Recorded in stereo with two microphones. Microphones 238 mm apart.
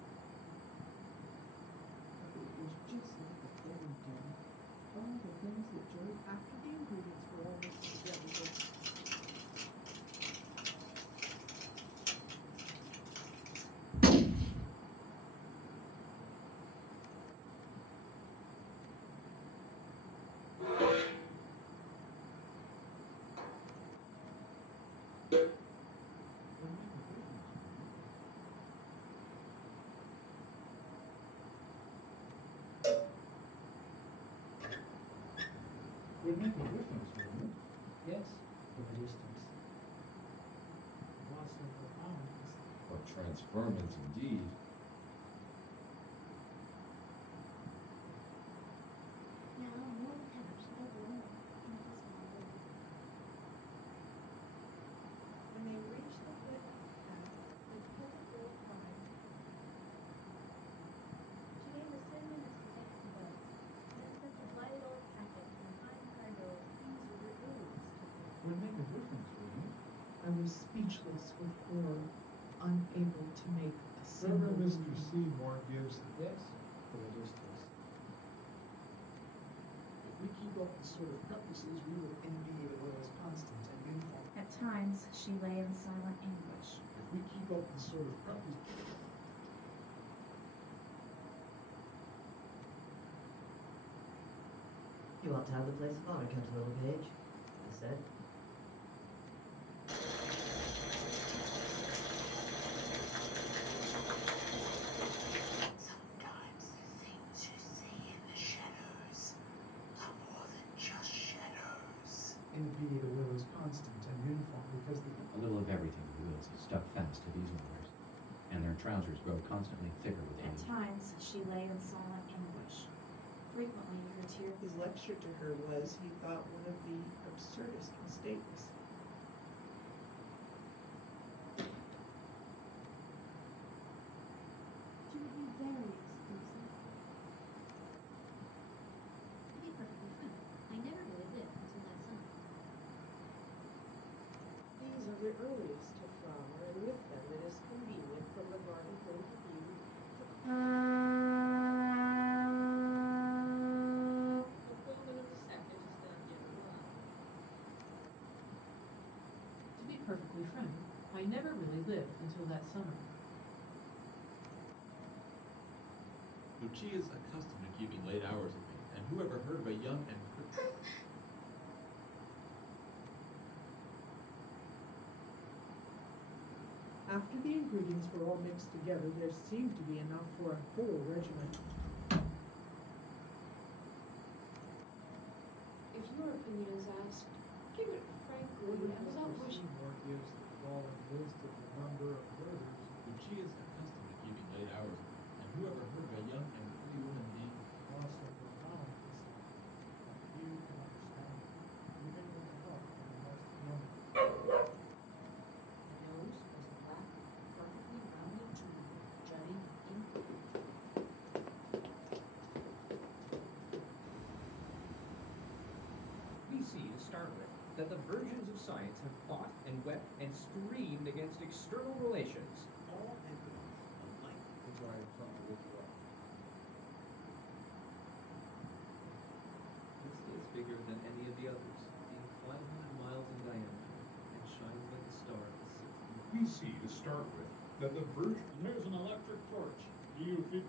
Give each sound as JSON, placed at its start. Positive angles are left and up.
{"t": 2.2, "sound": "a woman speaking", "side_deg": -20, "distance_m": 1.9}
{"t": 6.2, "sound": "a woman speaking", "side_deg": 20, "distance_m": 1.1}
{"t": 7.6, "sound": "keys jangling", "side_deg": 35, "distance_m": 1.5}
{"t": 13.9, "sound": "a gunshot", "side_deg": -40, "distance_m": 0.5}
{"t": 20.6, "sound": "dishes clattering", "side_deg": -25, "distance_m": 1.3}
{"t": 26.6, "sound": "a man speaking", "side_deg": -25, "distance_m": 1.5}
{"t": 32.8, "sound": "a cowbell", "side_deg": -15, "distance_m": 0.9}
{"t": 34.6, "sound": "a squeak", "side_deg": 35, "distance_m": 1.2}
{"t": 36.2, "sound": "a man speaking", "side_deg": 30, "distance_m": 1.4}
{"t": 38.0, "sound": "a man speaking", "side_deg": 25, "distance_m": 1.9}
{"t": 41.2, "sound": "a man speaking", "side_deg": 30, "distance_m": 1.3}
{"t": 42.9, "sound": "a man speaking", "side_deg": 25, "distance_m": 1.2}
{"t": 49.6, "sound": "a woman speaking", "side_deg": -35, "distance_m": 1.6}
{"t": 55.5, "sound": "a woman speaking", "side_deg": -45, "distance_m": 2.0}
{"t": 61.6, "sound": "a woman speaking", "side_deg": 15, "distance_m": 1.5}
{"t": 66.8, "sound": "a woman speaking", "side_deg": -60, "distance_m": 2.0}
{"t": 68.4, "sound": "a man speaking", "side_deg": -30, "distance_m": 1.5}
{"t": 70.2, "sound": "a woman speaking", "side_deg": -10, "distance_m": 1.3}
{"t": 74.2, "sound": "a man speaking", "side_deg": -15, "distance_m": 1.8}
{"t": 76.2, "sound": "a man speaking", "side_deg": -15, "distance_m": 1.2}
{"t": 80.0, "sound": "a man speaking", "side_deg": -25, "distance_m": 1.1}
{"t": 82.2, "sound": "a man speaking", "side_deg": -30, "distance_m": 2.0}
{"t": 84.3, "sound": "a woman speaking", "side_deg": -40, "distance_m": 2.0}
{"t": 86.9, "sound": "a man speaking", "side_deg": -60, "distance_m": 1.9}
{"t": 88.6, "sound": "a gunshot", "side_deg": -60, "distance_m": 2.0}
{"t": 95.2, "sound": "a man speaking", "side_deg": -5, "distance_m": 1.7}
{"t": 99.9, "sound": "boiling", "side_deg": -15, "distance_m": 1.0}
{"t": 105.8, "sound": "whispering", "side_deg": 10, "distance_m": 1.4}
{"t": 112.5, "sound": "a man speaking", "side_deg": -15, "distance_m": 1.2}
{"t": 115.3, "sound": "a man speaking", "side_deg": -30, "distance_m": 1.8}
{"t": 120.4, "sound": "a woman speaking", "side_deg": -25, "distance_m": 1.1}
{"t": 124.6, "sound": "a woman speaking", "side_deg": 25, "distance_m": 1.4}
{"t": 131.6, "sound": "a gunshot", "side_deg": -30, "distance_m": 0.6}
{"t": 135.1, "sound": "a woman speaking", "side_deg": -30, "distance_m": 1.9}
{"t": 139.6, "sound": "a woman speaking", "side_deg": 20, "distance_m": 1.1}
{"t": 144.8, "sound": "a woman speaking", "side_deg": -15, "distance_m": 1.6}
{"t": 150.4, "sound": "a trumpet", "side_deg": -15, "distance_m": 1.7}
{"t": 154.5, "sound": "a woman speaking", "side_deg": -40, "distance_m": 2.0}
{"t": 159.8, "sound": "a woman speaking", "side_deg": 15, "distance_m": 1.3}
{"t": 166.6, "sound": "a man speaking", "side_deg": -5, "distance_m": 1.1}
{"t": 170.5, "sound": "a gasp", "side_deg": -15, "distance_m": 0.9}
{"t": 177.1, "sound": "a woman speaking", "side_deg": -20, "distance_m": 1.1}
{"t": 181.2, "sound": "a sliding door", "side_deg": -30, "distance_m": 0.7}
{"t": 185.9, "sound": "a woman speaking", "side_deg": 25, "distance_m": 1.3}
{"t": 188.6, "sound": "a man speaking", "side_deg": -5, "distance_m": 1.4}
{"t": 193.1, "sound": "a man speaking", "side_deg": -35, "distance_m": 1.9}
{"t": 197.8, "sound": "a man speaking", "side_deg": -15, "distance_m": 2.0}
{"t": 204.2, "sound": "a dog barking", "side_deg": -50, "distance_m": 0.9}
{"t": 205.8, "sound": "a woman speaking", "side_deg": -50, "distance_m": 1.8}
{"t": 210.2, "sound": "running footsteps", "side_deg": 70, "distance_m": 0.8}
{"t": 214.0, "sound": "a hiss", "side_deg": -45, "distance_m": 2.5}
{"t": 216.5, "sound": "a man speaking", "side_deg": -5, "distance_m": 1.5}
{"t": 222.9, "sound": "a man speaking", "side_deg": 30, "distance_m": 1.5}
{"t": 224.6, "sound": "a man speaking", "side_deg": -20, "distance_m": 1.1}
{"t": 230.0, "sound": "a man speaking", "side_deg": 25, "distance_m": 1.1}
{"t": 236.3, "sound": "a man speaking", "side_deg": 25, "distance_m": 1.3}
{"t": 238.5, "sound": "a man speaking", "side_deg": -25, "distance_m": 1.8}